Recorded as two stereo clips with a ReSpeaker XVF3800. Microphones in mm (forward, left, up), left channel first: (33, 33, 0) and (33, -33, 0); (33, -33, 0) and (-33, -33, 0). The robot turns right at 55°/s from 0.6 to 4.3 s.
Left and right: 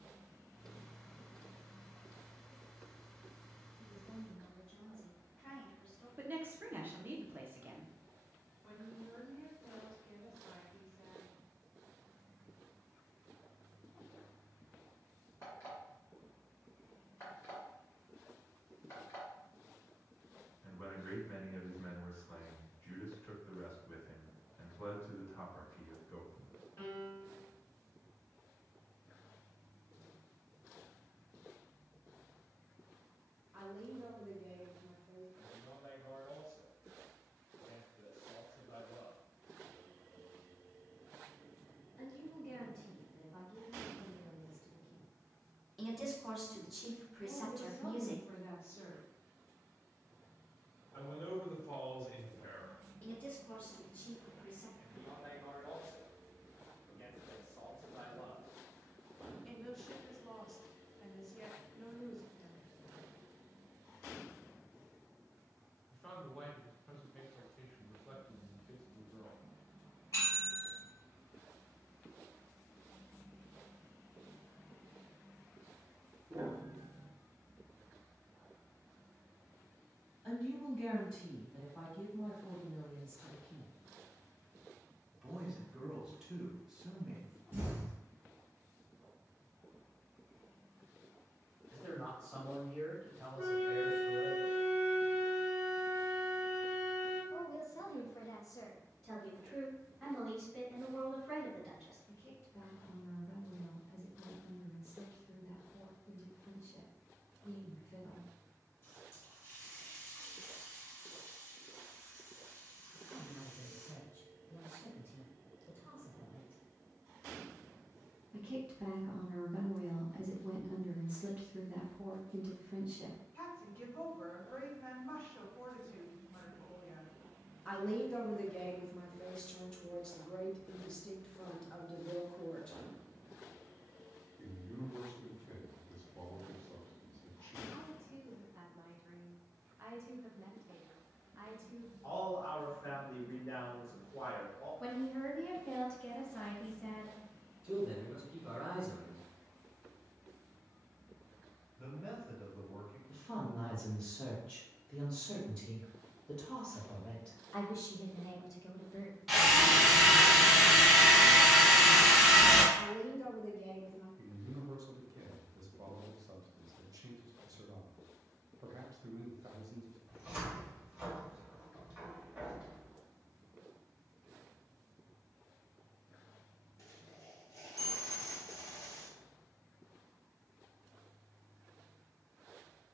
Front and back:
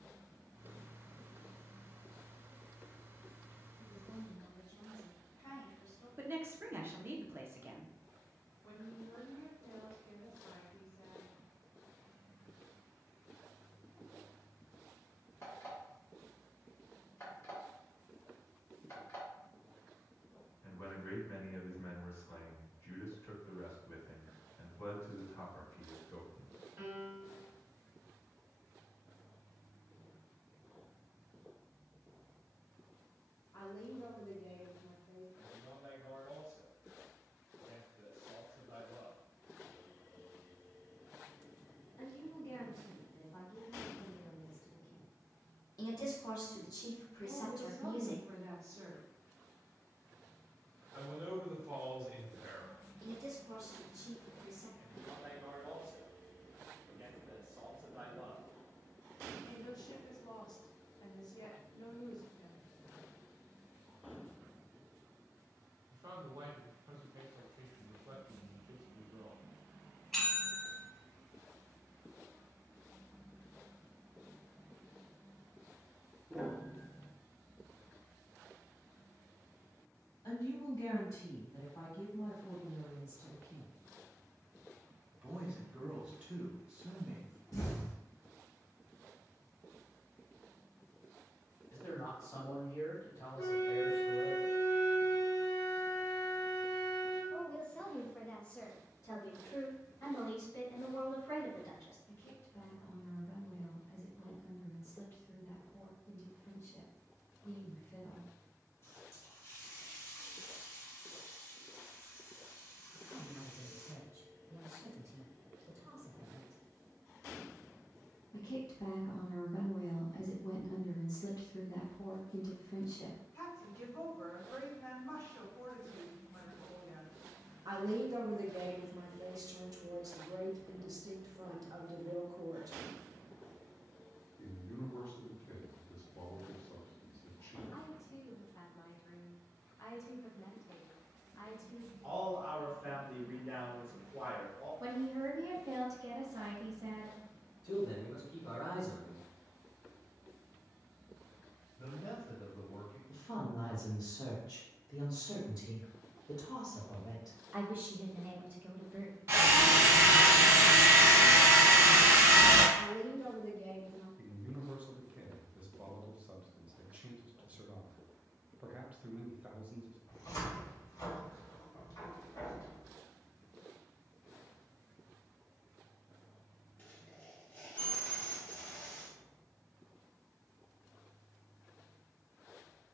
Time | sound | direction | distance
3.8 | a woman speaking | 15° right | 1.6 m
6.2 | a woman speaking | 140° right | 0.5 m
8.6 | a woman speaking | 5° right | 1.5 m
15.4 | an alarm clock | 45° left | 1.7 m
20.6 | a man speaking | 40° left | 1.8 m
26.8 | a piano | 135° left | 1.2 m
33.5 | a woman speaking | 20° right | 0.6 m
35.4 | a man speaking | 130° left | 1.3 m
42.0 | a woman speaking | 15° left | 1.7 m
45.8 | a woman speaking | straight ahead | 1.0 m
47.2 | a woman speaking | 135° left | 1.0 m
50.9 | a man speaking | 130° left | 1.2 m
53.0 | a woman speaking | 155° left | 1.0 m
54.8 | a man speaking | 125° left | 0.9 m
59.5 | a woman speaking | straight ahead | 0.6 m
65.9 | a man speaking | 170° left | 0.9 m
70.1 | a bell | 85° left | 1.4 m
76.3 | a piano | 95° right | 0.7 m
80.2 | a woman speaking | 10° left | 1.7 m
85.1 | a man speaking | 160° right | 0.6 m
87.5 | an explosion | 30° right | 1.1 m
91.7 | a man speaking | 30° left | 1.8 m
93.4 | a flute | 15° right | 1.0 m
97.3 | a woman speaking | 70° left | 0.7 m
99.0 | a woman speaking | 5° left | 1.3 m
102.1 | a woman speaking | 45° left | 1.3 m
108.8 | a running tap | 40° left | 2.0 m
112.9 | a woman speaking | 145° left | 1.3 m
118.3 | a woman speaking | 20° right | 1.3 m
123.3 | a woman speaking | 40° left | 1.8 m
127.7 | a woman speaking | 165° left | 0.7 m
134.4 | a man speaking | 30° left | 1.4 m
137.7 | a woman speaking | 40° right | 0.8 m
142.0 | a man speaking | 120° left | 0.9 m
144.8 | a woman speaking | 160° left | 0.7 m
147.6 | a man speaking | 20° right | 1.6 m
151.8 | a man speaking | 5° right | 1.7 m
153.1 | a woman speaking | 15° left | 1.2 m
157.5 | a woman speaking | 120° left | 0.8 m
159.3 | a drill | straight behind | 0.6 m
162.8 | a woman speaking | 50° left | 1.3 m
164.2 | a man speaking | 110° right | 0.7 m
170.1 | a cupboard door | 20° right | 1.1 m
176.8 | a dropped coin | 55° left | 1.0 m